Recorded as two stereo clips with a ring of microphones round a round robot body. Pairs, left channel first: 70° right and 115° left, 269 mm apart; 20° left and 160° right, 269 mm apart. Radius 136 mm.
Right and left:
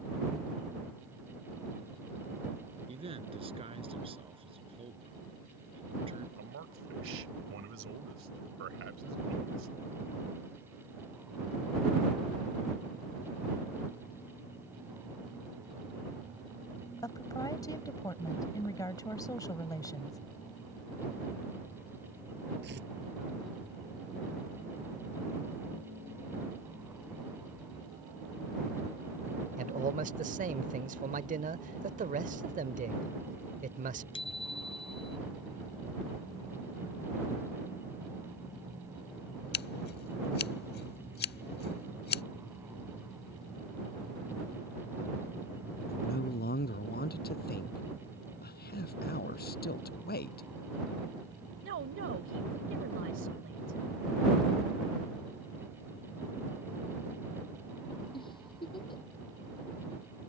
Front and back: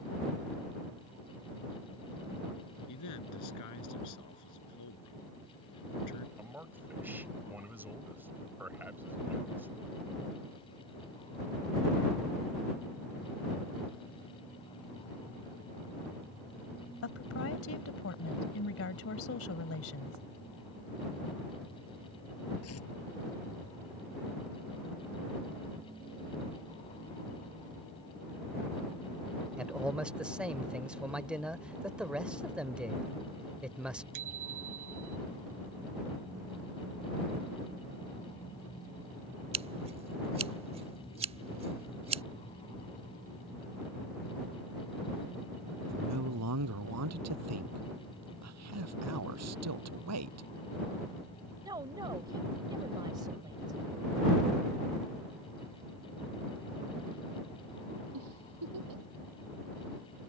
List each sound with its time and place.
2.9 s a man speaking: 40° left
6.4 s a man speaking: 120° left
17.0 s a woman speaking: 5° left
22.6 s tearing paper: 60° left
29.6 s a man speaking: 120° left
34.1 s a bicycle bell: 140° right
39.5 s scissors: 100° right
45.9 s a man speaking: 125° right
51.6 s a woman speaking: 135° left
58.1 s a giggle: 140° right